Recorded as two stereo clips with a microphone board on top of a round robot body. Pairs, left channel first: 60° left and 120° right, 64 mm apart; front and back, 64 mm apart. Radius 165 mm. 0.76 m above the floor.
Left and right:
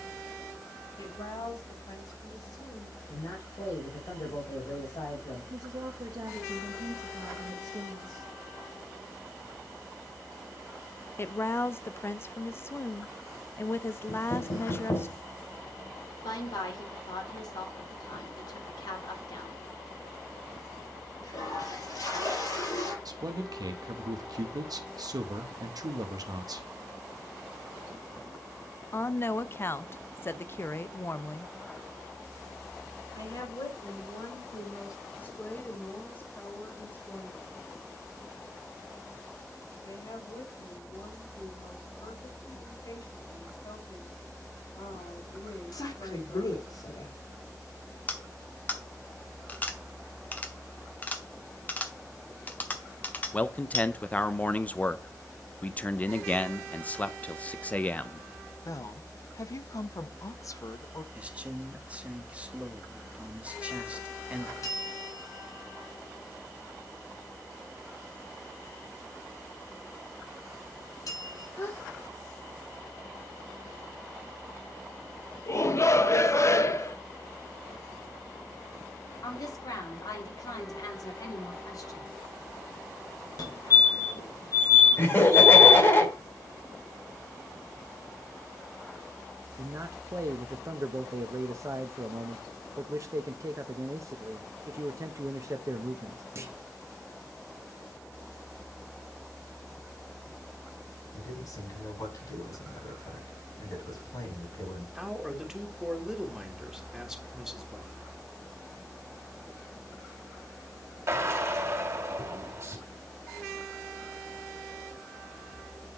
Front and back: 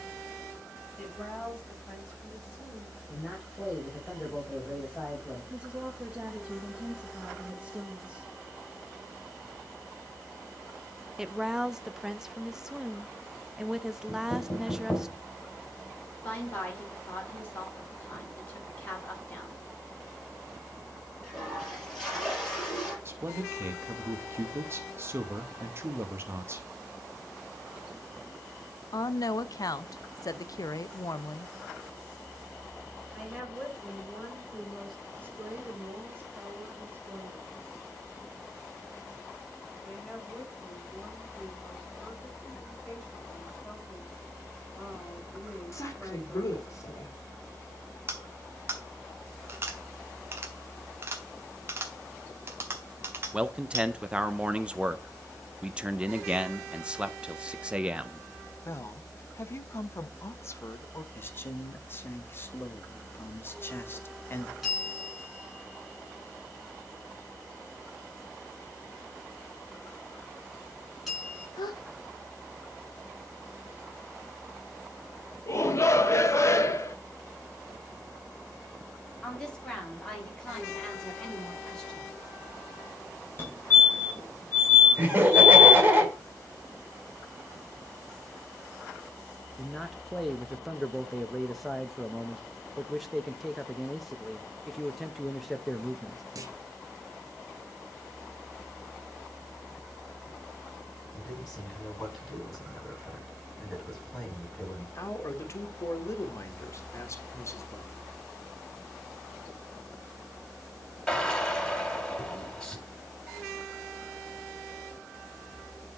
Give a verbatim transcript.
It growls but fights for his team. Cannot play with the Thunderbolt over the side play. This is also damaging intensified in its swings. It roused the prince from his swoon, and with his last measure of by and by he bethought himself of the time and took the cap up down. Splendid cake covered with cupids, silver, and true lovers' knots. On no account, said the curate warmly. I have with me one who most displayed in moral power and splendor. I have with me one who most perfectly and patiently sculpted five great Sacré bleu, Well content with our morning's work, we turned in again and slept till six a m Well, have you come from Oxford, or his chin sank slowly upon his chest, and on this ground, I decline to answer any more questions. Cannot play with the Thunderbolt they have laid aside for a moment, but which they can take up again instantly if you attempt to intercept their movements. They didn't seem to know what to do, as a matter of fact, and it was plain that they were... How are the two poor little minders? Asked Missus Buff.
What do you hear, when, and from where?
1.0 s a woman speaking: 75° left, 6.5 m; by 3.0 s 65° left, 6 m
3.1 s a man speaking: 80° left, 4 m
5.5 s a woman speaking: 110° right, 1.4 m
11.2 s a woman speaking: 100° left, 0.6 m
14.1 s knocking: 55° left, 4 m
16.2 s a woman speaking: 65° left, 3 m
21.2 s a toilet flushing: 85° left, 4.5 m
23.1 s a man speaking: 130° right, 1.1 m
28.9 s a woman speaking: 10° left, 0.7 m
33.1 s a woman speaking: 95° left, 5 m
35.2 s a woman speaking: 120° left, 1.8 m
39.8 s a woman speaking: 80° left, 5 m
45.7 s a woman speaking: 40° left, 2 m
48.1 s cutlery clinking: 125° left, 1.0 m
53.3 s a man speaking: 115° left, 0.7 m
58.6 s a woman speaking: 40° left, 1.1 m
61.1 s a man speaking: 55° right, 1.3 m
64.6 s a bell: 90° left, 5.5 m
71.6 s a gasp: straight ahead, 0.7 m
75.5 s a shout: 30° left, 1.0 m
79.2 s a woman speaking: 75° left, 3 m
83.4 s a fire alarm: 55° left, 4 m
85.0 s laughter: 105° left, 3 m
89.6 s a man speaking: 90° right, 0.9 m
96.3 s a clunk: 165° right, 1.3 m
101.1 s a man speaking: 85° left, 7 m
105.0 s a man speaking: 45° right, 1.5 m
111.1 s a drill: 80° right, 2.5 m